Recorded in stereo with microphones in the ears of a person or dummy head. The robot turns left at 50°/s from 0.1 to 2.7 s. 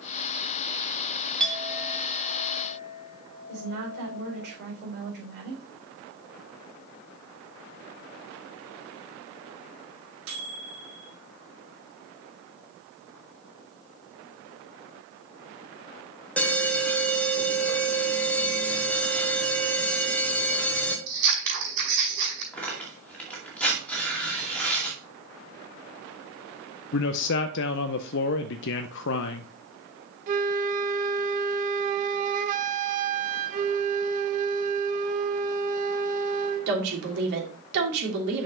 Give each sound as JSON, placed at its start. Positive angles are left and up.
{"t": 1.4, "sound": "a clink", "azimuth_deg": 5, "distance_m": 1.7}
{"t": 3.5, "sound": "a woman speaking", "side_deg": -55, "distance_m": 4.5}
{"t": 10.3, "sound": "a microwave", "side_deg": -85, "distance_m": 4.0}
{"t": 16.4, "sound": "an alarm", "side_deg": 5, "distance_m": 1.0}
{"t": 21.1, "sound": "scissors", "side_deg": -75, "distance_m": 5.0}
{"t": 22.5, "sound": "tearing paper", "side_deg": 10, "distance_m": 2.0}
{"t": 26.9, "sound": "a man speaking", "side_deg": 60, "distance_m": 0.5}
{"t": 30.3, "sound": "a flute", "side_deg": -45, "distance_m": 1.0}
{"t": 36.7, "sound": "a woman speaking", "side_deg": -60, "distance_m": 3.0}